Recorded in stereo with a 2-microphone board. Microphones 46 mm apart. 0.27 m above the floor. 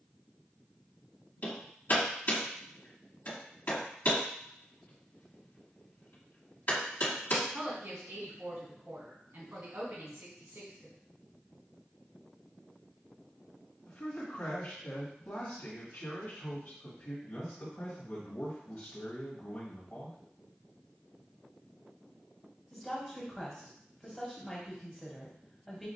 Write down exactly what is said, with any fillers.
Tulloch gives eighty-four to the quarter, and for the opening, sixty-six to the... A further crash and blasting of cherished hopes appear. That's the breath of a dwarf wisteria growing in a pot. The stock's request, for such it might be considered, of being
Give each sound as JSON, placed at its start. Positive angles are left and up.
{"t": 1.4, "sound": "hammering", "side_deg": 50, "distance_m": 1.7}
{"t": 7.5, "sound": "a woman speaking", "side_deg": -60, "distance_m": 1.7}
{"t": 13.9, "sound": "a man speaking", "side_deg": 50, "distance_m": 1.6}
{"t": 17.2, "sound": "a man speaking", "side_deg": 40, "distance_m": 1.7}
{"t": 22.7, "sound": "a woman speaking", "side_deg": 5, "distance_m": 1.2}